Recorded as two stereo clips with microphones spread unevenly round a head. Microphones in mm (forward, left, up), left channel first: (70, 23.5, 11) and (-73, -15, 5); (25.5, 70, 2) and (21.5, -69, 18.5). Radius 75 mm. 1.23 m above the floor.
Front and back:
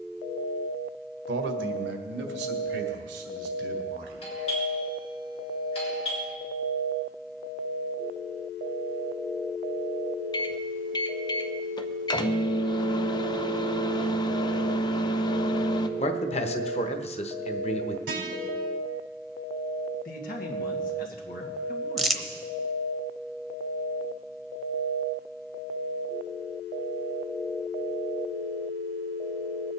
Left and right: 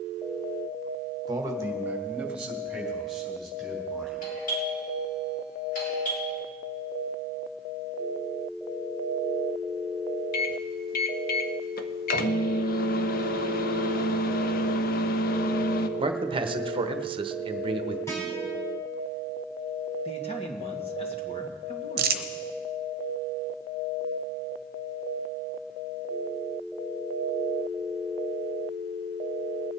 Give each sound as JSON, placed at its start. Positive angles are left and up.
{"t": 1.3, "sound": "a man speaking", "azimuth_deg": -160, "distance_m": 1.2}
{"t": 4.2, "sound": "a doorbell", "azimuth_deg": 65, "distance_m": 4.0}
{"t": 10.3, "sound": "a microwave", "azimuth_deg": 75, "distance_m": 0.7}
{"t": 16.0, "sound": "a man speaking", "azimuth_deg": -35, "distance_m": 1.0}
{"t": 18.1, "sound": "a guitar", "azimuth_deg": 165, "distance_m": 5.0}
{"t": 20.1, "sound": "a man speaking", "azimuth_deg": 45, "distance_m": 2.0}
{"t": 22.0, "sound": "crumpling", "azimuth_deg": -75, "distance_m": 0.8}